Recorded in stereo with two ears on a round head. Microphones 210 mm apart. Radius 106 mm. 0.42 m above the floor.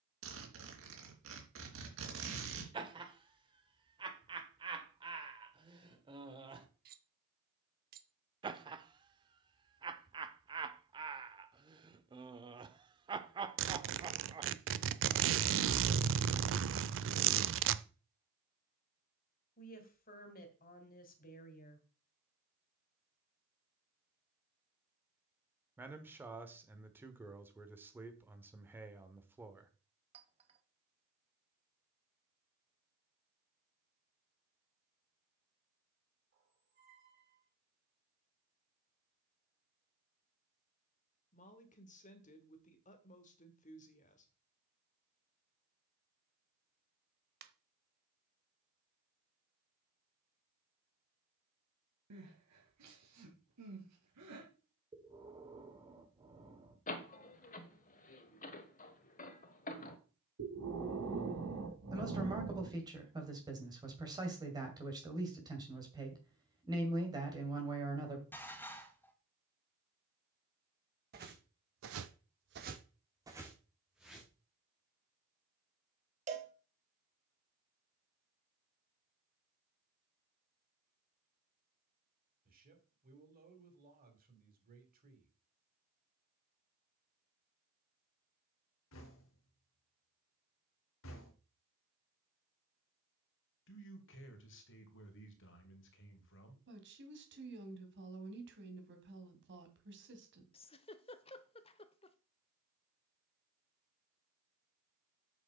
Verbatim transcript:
Uh, uh, We affirm it on this barrier. Madame Schoss and the two girls were to sleep on some hay on the floor. Molly consented with the utmost enthusiasm. The most remarkable feature of this business was precisely that to which the least attention was paid, namely that, in one way or another, The ship we will load with logs from these great trees. Do you care to state where these diamonds came from? But she was too young to follow any train of repellent thought persistence.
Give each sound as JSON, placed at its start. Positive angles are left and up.
{"t": 0.2, "sound": "a zipper", "side_deg": -65, "distance_m": 3.0}
{"t": 2.7, "sound": "laughter", "side_deg": -20, "distance_m": 1.7}
{"t": 6.8, "sound": "cutlery clinking", "side_deg": -40, "distance_m": 1.0}
{"t": 8.4, "sound": "laughter", "side_deg": -20, "distance_m": 0.8}
{"t": 13.6, "sound": "a zipper", "side_deg": -55, "distance_m": 0.6}
{"t": 19.6, "sound": "a woman speaking", "side_deg": 40, "distance_m": 2.5}
{"t": 25.8, "sound": "a man speaking", "side_deg": -10, "distance_m": 1.2}
{"t": 30.1, "sound": "a clink", "side_deg": -25, "distance_m": 1.4}
{"t": 36.3, "sound": "a squeak", "side_deg": -50, "distance_m": 3.0}
{"t": 41.3, "sound": "a woman speaking", "side_deg": 35, "distance_m": 1.5}
{"t": 47.4, "sound": "a ringtone", "side_deg": -45, "distance_m": 1.1}
{"t": 52.1, "sound": "crying", "side_deg": -80, "distance_m": 3.5}
{"t": 54.9, "sound": "breathing", "side_deg": -20, "distance_m": 1.5}
{"t": 56.9, "sound": "a door slam", "side_deg": 35, "distance_m": 1.2}
{"t": 60.4, "sound": "breathing", "side_deg": -70, "distance_m": 2.5}
{"t": 61.9, "sound": "a man speaking", "side_deg": -15, "distance_m": 2.5}
{"t": 68.3, "sound": "dishes clattering", "side_deg": 10, "distance_m": 1.5}
{"t": 71.1, "sound": "footsteps", "side_deg": -45, "distance_m": 1.9}
{"t": 76.3, "sound": "a cowbell", "side_deg": -30, "distance_m": 1.4}
{"t": 82.5, "sound": "a man speaking", "side_deg": -40, "distance_m": 3.0}
{"t": 88.9, "sound": "knocking", "side_deg": 60, "distance_m": 1.9}
{"t": 93.7, "sound": "a man speaking", "side_deg": 55, "distance_m": 2.5}
{"t": 96.7, "sound": "a woman speaking", "side_deg": -50, "distance_m": 2.5}
{"t": 100.5, "sound": "a giggle", "side_deg": 25, "distance_m": 0.7}